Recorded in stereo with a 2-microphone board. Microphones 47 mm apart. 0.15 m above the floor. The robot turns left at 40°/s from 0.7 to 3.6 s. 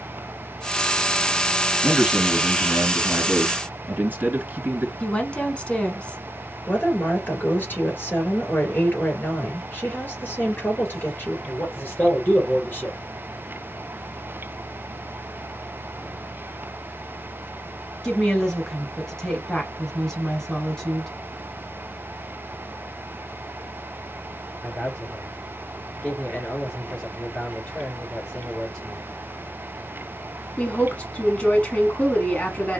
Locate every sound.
1.8 s a man speaking: 40° right, 1.6 m; by 4.9 s 110° right, 1.6 m
5.0 s a woman speaking: 25° left (ahead or behind), 1.2 m
6.7 s a woman speaking: 45° left (ahead or behind), 3 m
11.5 s a man speaking: 45° left (ahead or behind), 2 m
18.0 s a woman speaking: 15° left (ahead or behind), 3 m
24.6 s a man speaking: 30° left (ahead or behind), 3 m
30.6 s a woman speaking: 25° left (ahead or behind), 1.1 m